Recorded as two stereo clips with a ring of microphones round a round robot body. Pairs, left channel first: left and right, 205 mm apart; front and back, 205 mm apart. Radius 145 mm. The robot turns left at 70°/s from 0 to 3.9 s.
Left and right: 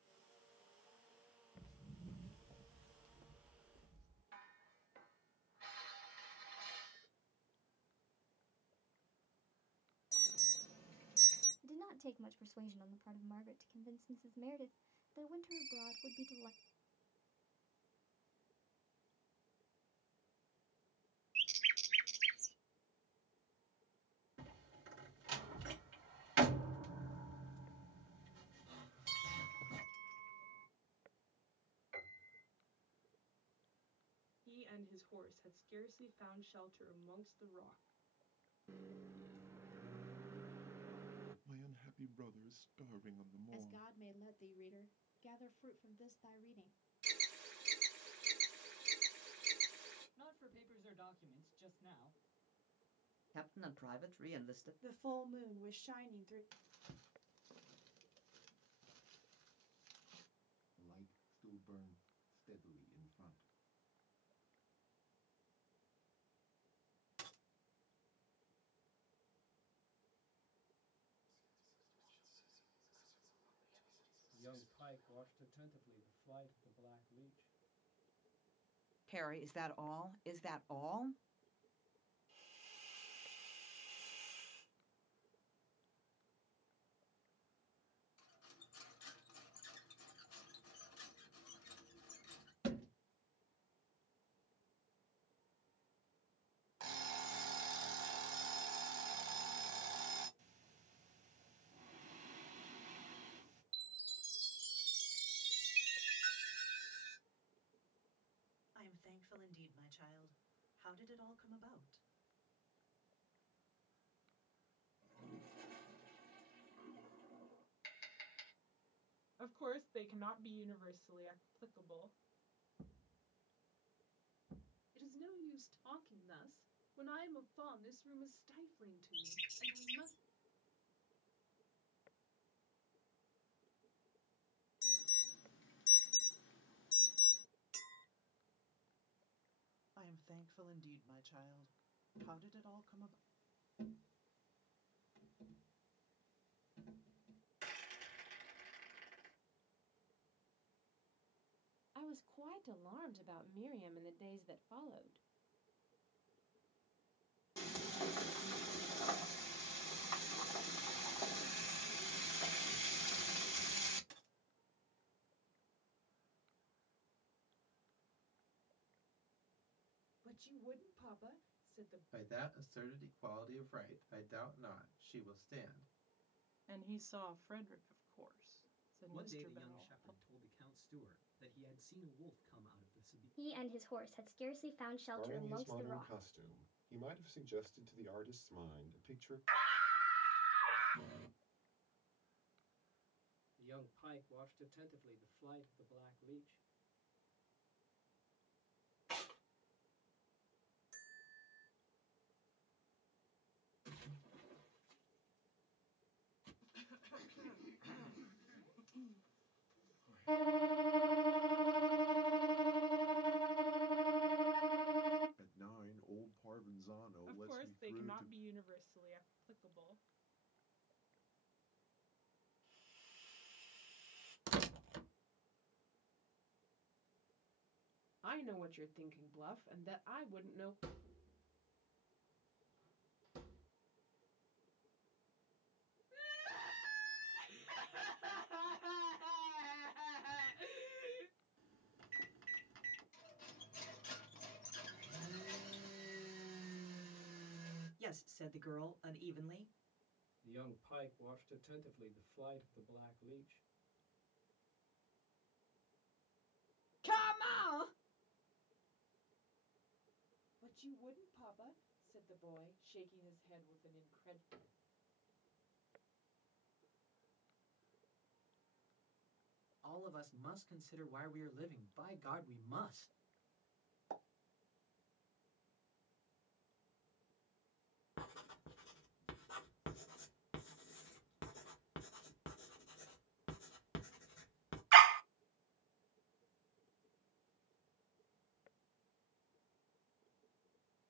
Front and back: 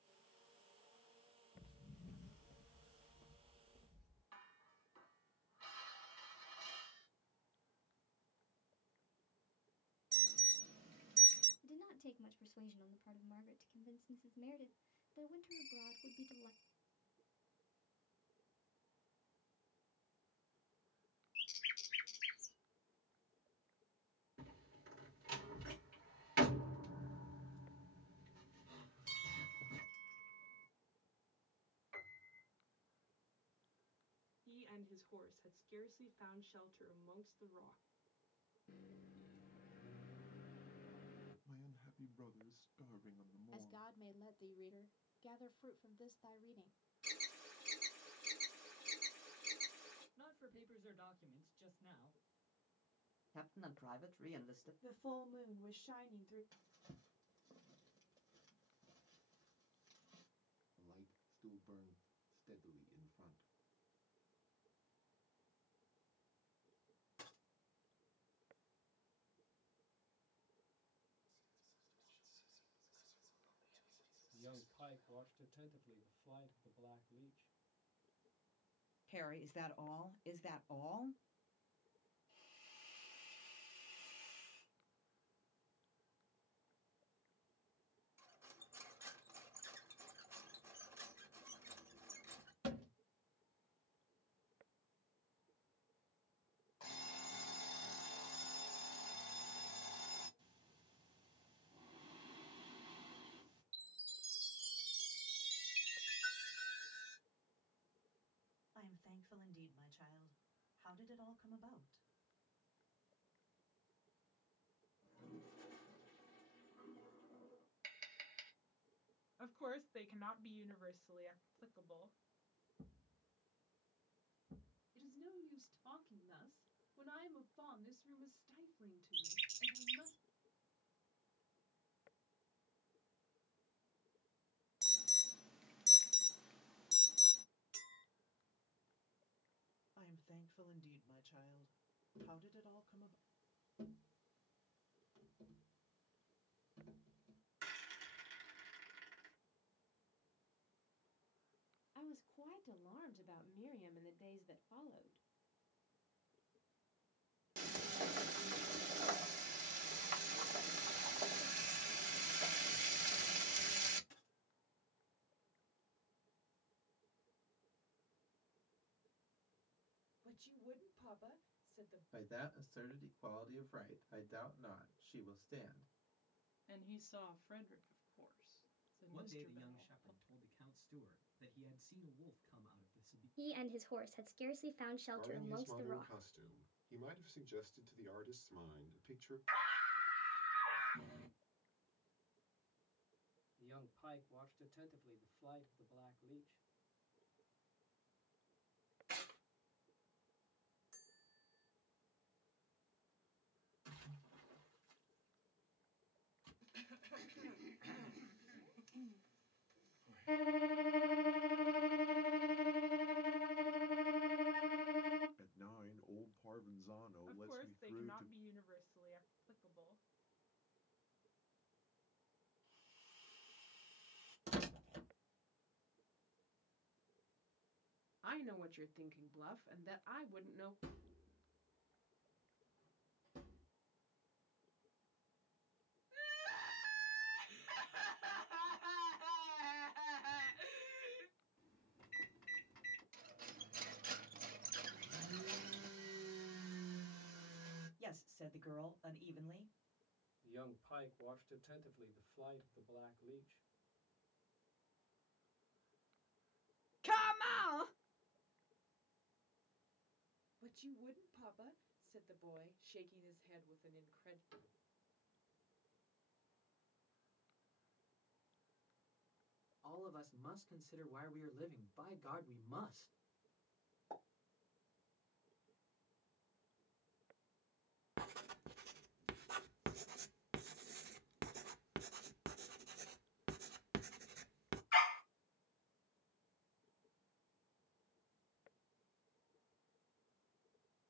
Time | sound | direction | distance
1.6 | footsteps | 40° left | 0.6 m
4.3 | dishes clattering | 150° right | 2 m
10.1 | an alarm | 160° left | 1.5 m
11.6 | a woman speaking | 20° right | 0.8 m
15.5 | a ringtone | 20° right | 1.1 m
21.4 | a bird | 30° right | 0.5 m
24.4 | a door slam | 125° right | 1.8 m
29.1 | a bell | 130° right | 0.9 m
31.9 | a piano | 140° right | 2 m
34.5 | a woman speaking | 140° right | 2.5 m
38.7 | a microwave | 15° right | 0.5 m
41.5 | a man speaking | 70° right | 0.6 m
43.5 | a woman speaking | 60° left | 0.7 m
47.0 | an alarm | 95° right | 2.5 m
50.2 | a man speaking | 145° right | 2.5 m
53.3 | a man speaking | 90° right | 0.8 m
54.8 | a woman speaking | 60° right | 1.1 m
56.5 | a drawer | 100° right | 0.7 m
60.8 | a man speaking | 145° left | 1.1 m
67.2 | a dropped coin | 80° right | 1.3 m
71.3 | whispering | 160° right | 1.4 m
74.3 | a man speaking | 115° left | 1.4 m
79.1 | a woman speaking | 5° left | 0.6 m
82.3 | a hiss | 60° right | 1.3 m
88.2 | cutlery clinking | 100° left | 0.8 m
92.6 | a thud | 140° right | 1.1 m
96.8 | an alarm clock | 75° right | 1.4 m
100.4 | breathing | 125° right | 0.5 m
103.7 | a chime | 135° right | 2.5 m
108.8 | a woman speaking | 105° right | 2.5 m
115.0 | a toilet flushing | 75° right | 1.5 m
117.8 | tapping | 130° left | 1.2 m
119.4 | a woman speaking | 90° right | 0.8 m
122.8 | a thud | 125° right | 0.8 m
125.0 | a woman speaking | 105° right | 1.4 m
129.1 | a bird | 155° left | 0.9 m
134.8 | an alarm | 90° left | 0.6 m
137.7 | a clink | 130° right | 1.1 m
140.0 | a woman speaking | 40° right | 1.0 m
142.2 | tapping | 150° right | 2 m
147.6 | a rattle | 150° right | 1.6 m
151.9 | a woman speaking | 40° right | 0.7 m
157.6 | frying | 160° left | 1.2 m
164.1 | a dropped coin | 70° right | 1.3 m
170.2 | a woman speaking | 140° right | 2 m
172.1 | a man speaking | 105° right | 1.4 m
176.7 | a woman speaking | 20° right | 0.9 m
179.1 | a man speaking | 145° right | 2.5 m
183.4 | a woman speaking | 175° left | 0.8 m
185.2 | a man speaking | 145° right | 1.9 m
189.5 | a scream | 110° right | 1.7 m
193.6 | a man speaking | 90° right | 2 m
199.1 | tearing paper | straight behind | 1.1 m
200.9 | a bell | 120° right | 2 m
203.8 | a splash | 145° right | 1.1 m
206.6 | throat clearing | 140° left | 1.0 m
210.3 | a violin | 25° left | 0.7 m
215.4 | a man speaking | 55° left | 0.5 m
217.3 | a woman speaking | 75° right | 0.6 m
222.6 | a hiss | 105° right | 2 m
224.5 | tearing paper | 115° right | 0.6 m
228.2 | a woman speaking | 150° right | 0.9 m
230.8 | a thud | 115° right | 1.5 m
236.1 | crying | 175° right | 1.1 m
240.3 | a microwave | 85° right | 2 m
243.1 | cutlery clinking | 140° left | 0.6 m
244.9 | a blender | 160° right | 1.3 m
248.0 | a man speaking | 100° right | 2 m
250.4 | a man speaking | 135° right | 2.5 m
257.0 | a shout | 80° left | 0.5 m
260.6 | a woman speaking | 150° left | 1.0 m
264.5 | a cupboard door | 145° right | 1.6 m
269.8 | a man speaking | 90° right | 1.8 m
274.1 | a pop | 100° right | 1.8 m
278.2 | writing | 140° left | 0.5 m
284.9 | a dog barking | 60° right | 0.5 m